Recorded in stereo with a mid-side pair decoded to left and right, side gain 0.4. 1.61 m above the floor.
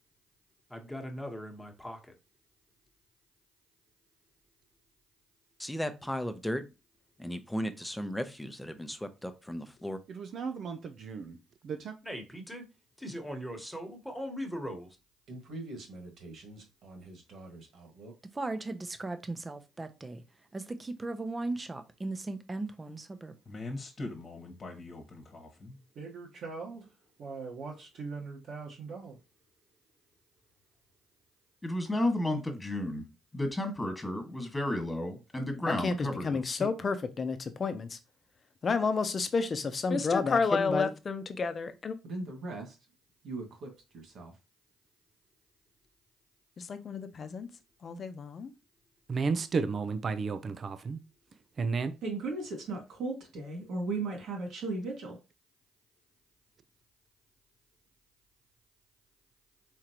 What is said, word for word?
I've got another in my pocket. See that pile of dirt? And he pointed to some refuse that had been swept up from the floor. It was now the month of June. The temp- Hey, Peter, 'tis it on your soul, but on Rivarol's. In previous meditations on his daughter's outlook, Defarge had described himself that day as the keeper of a wine shop in the Saint Antoine suburb. A man stood a moment by the open coffin. Bigger child? Why, what's two hundred thousand dollars? It was now the month of June. The temperature was very low, and the ground Our camp is becoming so perfect in its appointments that I'm almost suspicious of some Mister drawback. Mister Carlyle left them together, and but in the rest, you eclipsed yourself. Just like one of the peasants, all day long? The man stood a moment by the open coffin, and then... Thank goodness it's not cold today, or we might have a chilly vigil.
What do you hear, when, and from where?
0.7 s a man speaking: 10° left, 1.3 m
5.6 s a man speaking: 10° left, 0.8 m
10.1 s a man speaking: 60° right, 0.6 m
12.0 s a man speaking: 5° left, 1.4 m
15.3 s a man speaking: 65° right, 1.9 m
18.2 s a woman speaking: 20° right, 0.8 m
23.4 s a man speaking: 40° left, 1.3 m
25.9 s a man speaking: 65° right, 1.4 m
31.6 s a man speaking: 20° left, 1.8 m
35.7 s a man speaking: 45° left, 0.8 m
39.9 s a woman speaking: 45° left, 0.7 m
42.0 s a man speaking: 65° right, 2 m
46.6 s a woman speaking: 50° left, 0.8 m
49.1 s a man speaking: 45° right, 0.6 m
52.0 s a woman speaking: 70° right, 2 m